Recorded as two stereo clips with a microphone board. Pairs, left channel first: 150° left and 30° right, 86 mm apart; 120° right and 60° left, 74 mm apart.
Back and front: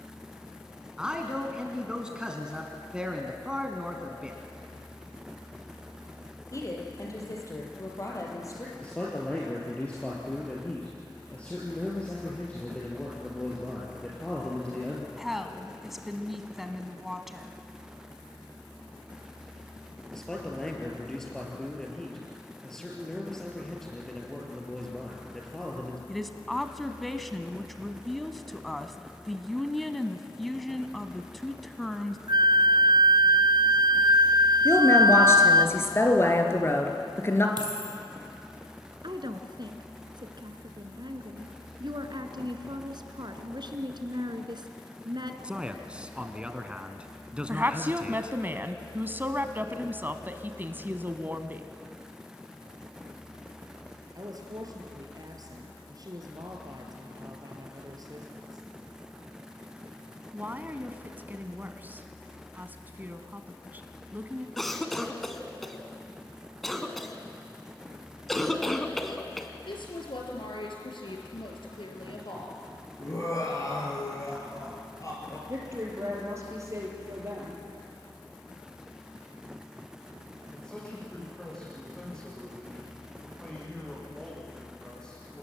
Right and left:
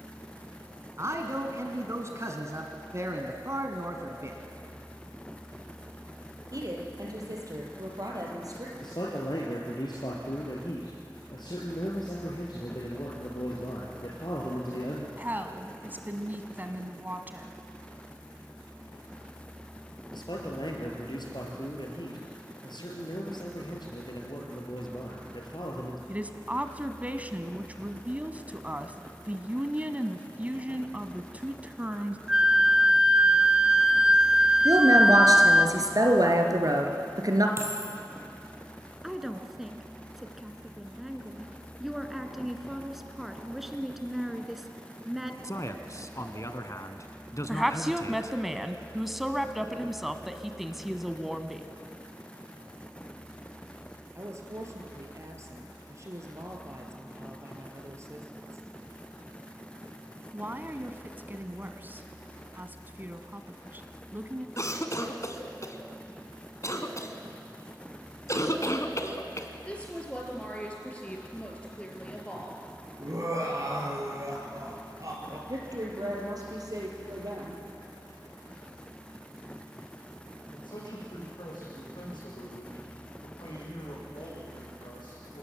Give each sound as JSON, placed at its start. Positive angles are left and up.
{"t": 1.0, "sound": "a man speaking", "azimuth_deg": 45, "distance_m": 1.4}
{"t": 6.5, "sound": "a woman speaking", "azimuth_deg": 100, "distance_m": 4.5}
{"t": 8.8, "sound": "a man speaking", "azimuth_deg": -135, "distance_m": 3.0}
{"t": 15.2, "sound": "a woman speaking", "azimuth_deg": 50, "distance_m": 1.5}
{"t": 20.1, "sound": "a man speaking", "azimuth_deg": -125, "distance_m": 4.0}
{"t": 26.1, "sound": "a woman speaking", "azimuth_deg": 60, "distance_m": 1.1}
{"t": 32.3, "sound": "a flute", "azimuth_deg": -15, "distance_m": 1.0}
{"t": 34.6, "sound": "a woman speaking", "azimuth_deg": 90, "distance_m": 2.5}
{"t": 37.6, "sound": "a dropped coin", "azimuth_deg": 5, "distance_m": 3.0}
{"t": 39.0, "sound": "a woman speaking", "azimuth_deg": -25, "distance_m": 1.7}
{"t": 45.4, "sound": "a man speaking", "azimuth_deg": -105, "distance_m": 1.5}
{"t": 47.5, "sound": "a woman speaking", "azimuth_deg": -20, "distance_m": 1.1}
{"t": 54.1, "sound": "a woman speaking", "azimuth_deg": 10, "distance_m": 3.0}
{"t": 60.3, "sound": "a woman speaking", "azimuth_deg": 20, "distance_m": 1.2}
{"t": 64.6, "sound": "a cough", "azimuth_deg": -125, "distance_m": 1.9}
{"t": 69.7, "sound": "a woman speaking", "azimuth_deg": 165, "distance_m": 4.0}
{"t": 73.0, "sound": "laughter", "azimuth_deg": 100, "distance_m": 4.0}
{"t": 75.5, "sound": "a woman speaking", "azimuth_deg": 25, "distance_m": 5.0}
{"t": 80.5, "sound": "a man speaking", "azimuth_deg": -130, "distance_m": 8.0}